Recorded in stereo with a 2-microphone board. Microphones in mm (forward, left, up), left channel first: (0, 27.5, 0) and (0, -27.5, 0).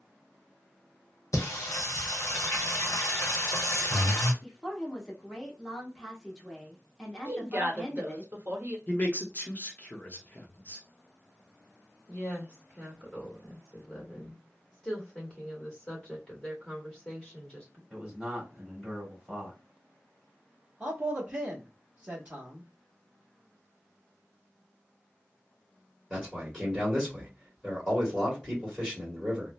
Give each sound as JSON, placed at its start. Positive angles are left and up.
{"t": 1.3, "sound": "singing", "side_deg": 70, "distance_m": 0.8}
{"t": 4.4, "sound": "a woman speaking", "side_deg": 0, "distance_m": 1.0}
{"t": 7.2, "sound": "a woman speaking", "side_deg": -35, "distance_m": 0.9}
{"t": 8.9, "sound": "a man speaking", "side_deg": 30, "distance_m": 0.9}
{"t": 12.1, "sound": "a woman speaking", "side_deg": 15, "distance_m": 1.6}
{"t": 17.9, "sound": "a man speaking", "side_deg": -10, "distance_m": 1.4}
{"t": 20.8, "sound": "a man speaking", "side_deg": -20, "distance_m": 0.9}
{"t": 26.1, "sound": "a man speaking", "side_deg": -5, "distance_m": 1.6}